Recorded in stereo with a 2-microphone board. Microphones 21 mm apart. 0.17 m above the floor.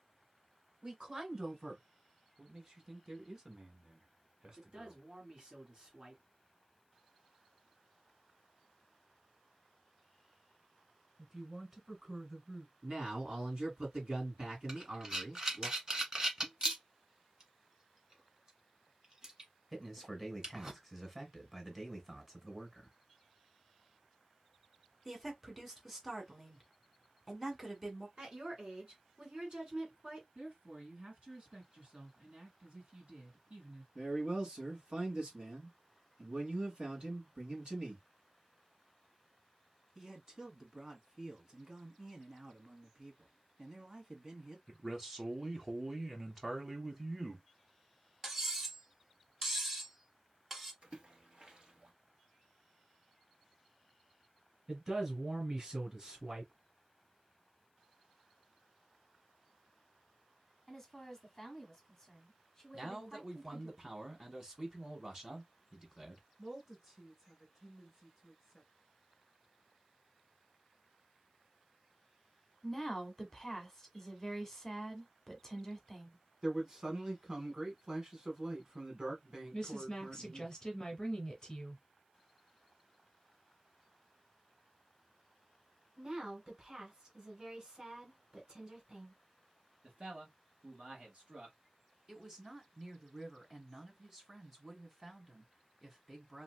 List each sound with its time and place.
0.8 s a woman speaking: 35° right (ahead or behind), 2.0 m; by 1.8 s 15° right (ahead or behind), 2 m
2.4 s a man speaking: 25° right (ahead or behind), 1.4 m
4.6 s a man speaking: 35° right (ahead or behind), 1.8 m
11.2 s a woman speaking: 15° right (ahead or behind), 2.0 m
12.8 s a man speaking: 45° right (ahead or behind), 2.5 m
14.7 s breathing: 35° right (ahead or behind), 1.1 m
19.7 s a man speaking: 5° right (ahead or behind), 1.3 m
25.1 s a woman speaking: 15° right (ahead or behind), 1.4 m
28.2 s a woman speaking: 40° right (ahead or behind), 2 m
30.4 s a woman speaking: 55° right (ahead or behind), 3 m
34.0 s a man speaking: 45° right (ahead or behind), 1.8 m
40.0 s a man speaking: 30° right (ahead or behind), 1.2 m
44.7 s a man speaking: 20° right (ahead or behind), 1.2 m
48.2 s cutlery clinking: 5° right (ahead or behind), 0.9 m
50.8 s a splash: 55° right (ahead or behind), 1.8 m
54.7 s a man speaking: 20° right (ahead or behind), 1.9 m
60.7 s a woman speaking: 20° left (ahead or behind), 1.3 m
62.7 s a man speaking: 25° right (ahead or behind), 1.3 m
66.4 s a woman speaking: 20° right (ahead or behind), 1.5 m
72.6 s a woman speaking: 20° left (ahead or behind), 1.1 m
76.4 s a man speaking: 20° right (ahead or behind), 1.3 m
79.5 s a woman speaking: 30° left (ahead or behind), 1.3 m
86.0 s a woman speaking: 20° right (ahead or behind), 2.0 m
89.8 s a man speaking: 55° right (ahead or behind), 1.6 m
92.1 s a woman speaking: 20° right (ahead or behind), 1.6 m